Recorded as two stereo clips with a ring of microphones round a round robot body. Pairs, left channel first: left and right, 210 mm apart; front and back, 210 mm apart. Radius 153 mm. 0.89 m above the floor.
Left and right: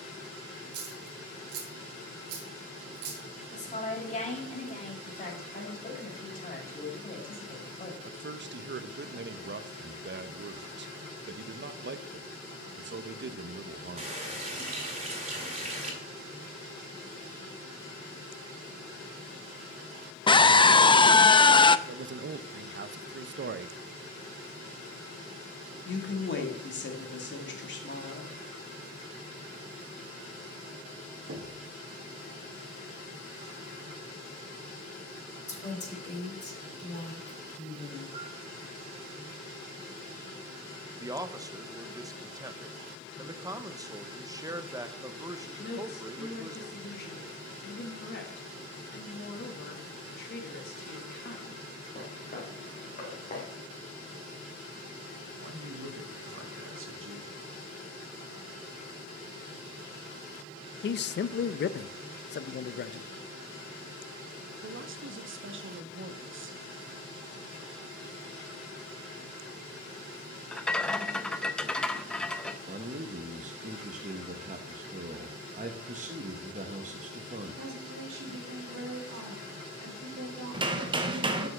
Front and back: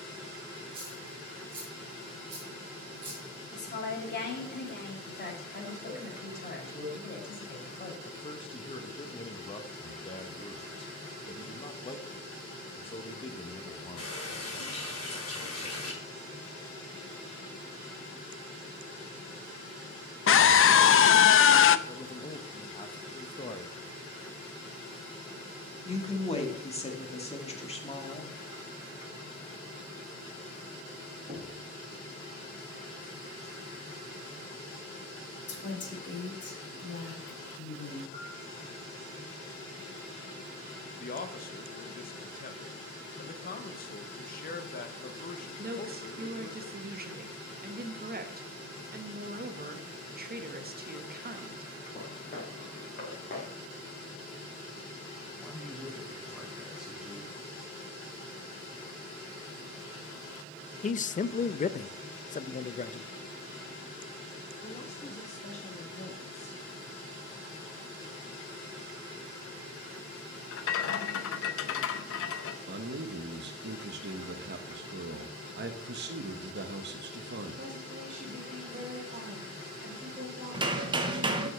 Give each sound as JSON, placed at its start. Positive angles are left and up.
{"t": 0.7, "sound": "a dropped coin", "azimuth_deg": -105, "distance_m": 1.2}
{"t": 3.5, "sound": "a woman speaking", "azimuth_deg": 35, "distance_m": 2.5}
{"t": 5.1, "sound": "a man speaking", "azimuth_deg": 40, "distance_m": 5.5}
{"t": 8.0, "sound": "a man speaking", "azimuth_deg": -65, "distance_m": 0.7}
{"t": 14.0, "sound": "a running tap", "azimuth_deg": -30, "distance_m": 4.5}
{"t": 20.3, "sound": "a scream", "azimuth_deg": 20, "distance_m": 0.6}
{"t": 21.9, "sound": "a man speaking", "azimuth_deg": -65, "distance_m": 0.5}
{"t": 25.9, "sound": "a woman speaking", "azimuth_deg": 60, "distance_m": 1.9}
{"t": 31.3, "sound": "knocking", "azimuth_deg": -120, "distance_m": 1.3}
{"t": 35.5, "sound": "a woman speaking", "azimuth_deg": 35, "distance_m": 3.0}
{"t": 38.1, "sound": "a piano", "azimuth_deg": -150, "distance_m": 1.0}
{"t": 41.0, "sound": "a man speaking", "azimuth_deg": -20, "distance_m": 0.7}
{"t": 45.6, "sound": "a woman speaking", "azimuth_deg": 135, "distance_m": 1.1}
{"t": 52.0, "sound": "footsteps", "azimuth_deg": 45, "distance_m": 4.0}
{"t": 55.4, "sound": "a man speaking", "azimuth_deg": -95, "distance_m": 1.1}
{"t": 60.8, "sound": "a man speaking", "azimuth_deg": 55, "distance_m": 0.5}
{"t": 64.6, "sound": "a woman speaking", "azimuth_deg": -65, "distance_m": 0.9}
{"t": 70.5, "sound": "a rattle", "azimuth_deg": 5, "distance_m": 0.7}
{"t": 72.7, "sound": "a man speaking", "azimuth_deg": -145, "distance_m": 0.6}
{"t": 77.6, "sound": "a woman speaking", "azimuth_deg": -120, "distance_m": 1.6}
{"t": 80.5, "sound": "hammering", "azimuth_deg": -135, "distance_m": 0.6}